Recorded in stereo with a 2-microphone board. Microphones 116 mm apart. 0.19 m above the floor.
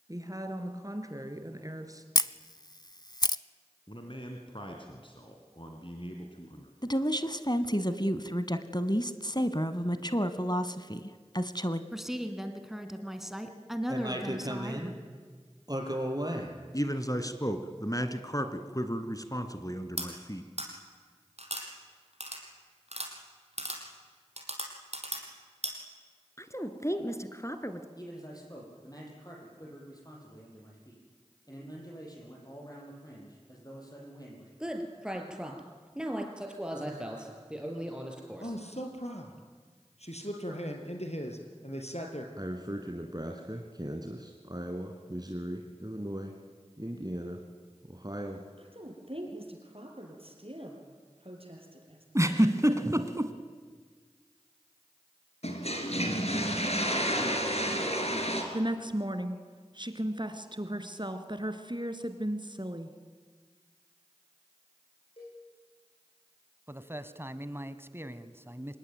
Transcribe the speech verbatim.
He had, on the contrary, an air of... When a man prides himself on being able to... Under- the delicious fancies of youth reject the least savor of a mature philosophy, as chilling... Proceeding then the current of my sight, another of them sighed. Am I to come in, or go away? Even as I spoke, the magic carpet quivered responsively under my feet. I don't think Mister Cropper would... Even as I spoke, the magic carpet quivered responsively under my feet, and an undulation went all round the fringe, as though a sudden wind... Good, cried Trot. Now I... Such was, I felt, the only honest course. Oh, so proud. She slipped her hand into his, and they sat there. I referred to Nebraska, Kansas, Iowa, Missouri, Illinois, Indiana, Ohio. I don't think Mister Cropper would steal, protested Esther. The next morning, she confessed to herself that her fears had been silly. For the first time in my experience, I missed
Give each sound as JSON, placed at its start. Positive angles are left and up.
{"t": 0.1, "sound": "a woman speaking", "side_deg": -30, "distance_m": 3.0}
{"t": 2.1, "sound": "a camera shutter", "side_deg": 35, "distance_m": 0.6}
{"t": 3.9, "sound": "a man speaking", "side_deg": 50, "distance_m": 2.5}
{"t": 6.8, "sound": "a woman speaking", "side_deg": 40, "distance_m": 1.2}
{"t": 11.9, "sound": "a woman speaking", "side_deg": -5, "distance_m": 2.0}
{"t": 13.9, "sound": "a man speaking", "side_deg": -35, "distance_m": 4.5}
{"t": 16.7, "sound": "a man speaking", "side_deg": 30, "distance_m": 1.9}
{"t": 20.0, "sound": "cutlery clinking", "side_deg": -70, "distance_m": 4.0}
{"t": 26.4, "sound": "a woman speaking", "side_deg": 25, "distance_m": 2.0}
{"t": 27.9, "sound": "a man speaking", "side_deg": 35, "distance_m": 7.5}
{"t": 34.6, "sound": "a woman speaking", "side_deg": -5, "distance_m": 4.0}
{"t": 36.4, "sound": "a man speaking", "side_deg": -10, "distance_m": 5.5}
{"t": 38.4, "sound": "a man speaking", "side_deg": 70, "distance_m": 4.0}
{"t": 42.4, "sound": "a man speaking", "side_deg": -35, "distance_m": 2.0}
{"t": 48.6, "sound": "a woman speaking", "side_deg": -55, "distance_m": 5.0}
{"t": 52.1, "sound": "a giggle", "side_deg": -25, "distance_m": 1.5}
{"t": 55.4, "sound": "a toilet flushing", "side_deg": 65, "distance_m": 3.0}
{"t": 58.5, "sound": "a woman speaking", "side_deg": -45, "distance_m": 2.0}
{"t": 65.2, "sound": "a cowbell", "side_deg": 55, "distance_m": 10.0}
{"t": 66.7, "sound": "a man speaking", "side_deg": -20, "distance_m": 1.2}